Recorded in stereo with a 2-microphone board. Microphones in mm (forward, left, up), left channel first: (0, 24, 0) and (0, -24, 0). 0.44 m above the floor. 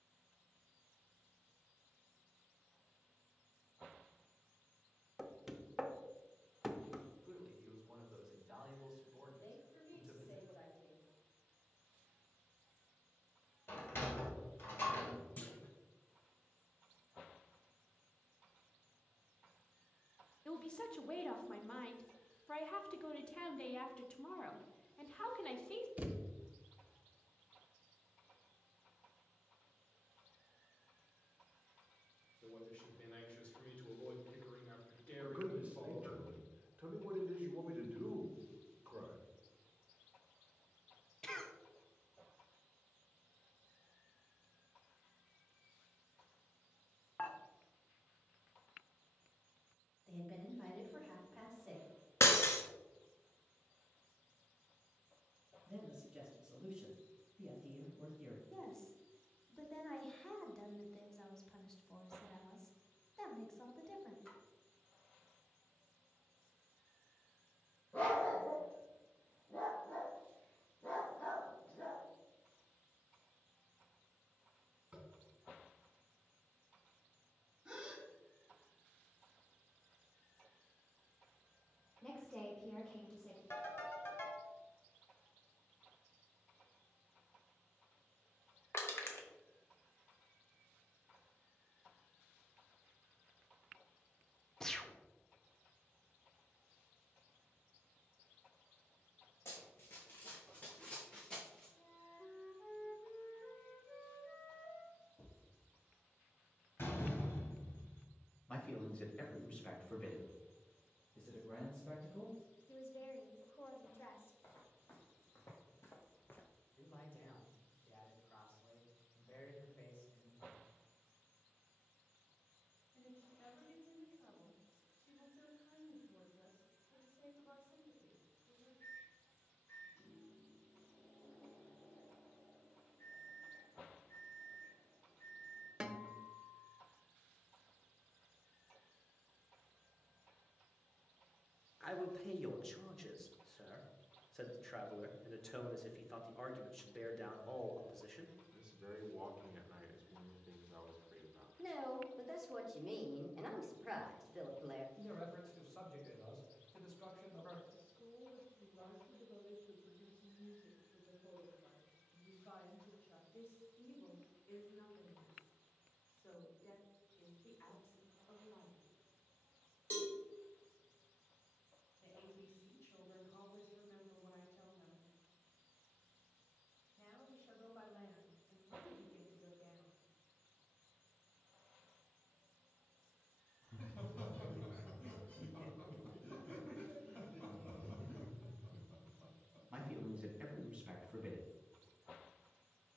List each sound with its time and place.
5.2 s knocking: 5° right (ahead or behind), 0.6 m
7.2 s a man speaking: 10° right (ahead or behind), 1.8 m
9.3 s a woman speaking: 60° left (ahead or behind), 1.9 m
13.7 s a sliding door: 50° left (ahead or behind), 1.6 m
15.4 s a clunk: 40° left (ahead or behind), 0.7 m
20.4 s a woman speaking: 20° left (ahead or behind), 0.8 m
26.0 s a thud: 35° right (ahead or behind), 0.6 m
32.4 s a man speaking: 30° left (ahead or behind), 1.6 m
35.2 s a man speaking: 35° right (ahead or behind), 1.3 m
41.2 s a cough: 10° left (ahead or behind), 0.7 m
47.2 s dishes clattering: 35° left (ahead or behind), 0.6 m
50.1 s a woman speaking: centre (ahead or behind), 2.5 m
52.2 s breaking glass: 70° left (ahead or behind), 0.8 m
55.7 s a man speaking: 25° right (ahead or behind), 3 m
58.5 s a woman speaking: 15° left (ahead or behind), 1.1 m
64.2 s a splash: 10° left (ahead or behind), 1.8 m
67.9 s a dog barking: 30° left (ahead or behind), 3 m
74.9 s tapping: 25° right (ahead or behind), 2.5 m
77.7 s a gasp: 20° right (ahead or behind), 1.4 m
82.0 s a woman speaking: 15° left (ahead or behind), 1.2 m
83.5 s a ringtone: 70° left (ahead or behind), 1.7 m
88.7 s crushing: 65° left (ahead or behind), 1.0 m
94.6 s a gunshot: 10° left (ahead or behind), 0.5 m
99.5 s running footsteps: 60° left (ahead or behind), 1.9 m; by 101.7 s 10° left (ahead or behind), 2.5 m
101.8 s a flute: 20° left (ahead or behind), 2.5 m
105.2 s a thud: 70° left (ahead or behind), 3 m
106.8 s a door slam: 65° left (ahead or behind), 2.0 m
108.5 s a man speaking: 25° left (ahead or behind), 1.8 m
111.2 s a man speaking: 25° left (ahead or behind), 1.9 m
112.7 s a woman speaking: 60° left (ahead or behind), 1.3 m
114.4 s footsteps: 75° left (ahead or behind), 3 m; by 116.5 s 30° left (ahead or behind), 0.6 m
116.8 s a man speaking: 45° left (ahead or behind), 1.8 m
122.9 s a woman speaking: 40° left (ahead or behind), 2.5 m
128.8 s a microwave: 65° left (ahead or behind), 3 m
135.8 s a guitar: 15° right (ahead or behind), 0.7 m
141.8 s a man speaking: 5° left (ahead or behind), 0.9 m
148.5 s a man speaking: 25° right (ahead or behind), 0.8 m
151.6 s a woman speaking: 5° right (ahead or behind), 1.1 m
154.9 s a man speaking: 5° left (ahead or behind), 2 m
157.7 s a woman speaking: 30° left (ahead or behind), 2.0 m
163.3 s a woman speaking: 55° left (ahead or behind), 1.9 m
169.9 s a cowbell: 45° left (ahead or behind), 1.7 m
172.0 s a woman speaking: 70° left (ahead or behind), 3 m
177.0 s a woman speaking: 65° left (ahead or behind), 2.5 m
183.6 s laughter: 35° left (ahead or behind), 3 m
189.7 s a man speaking: 30° right (ahead or behind), 2 m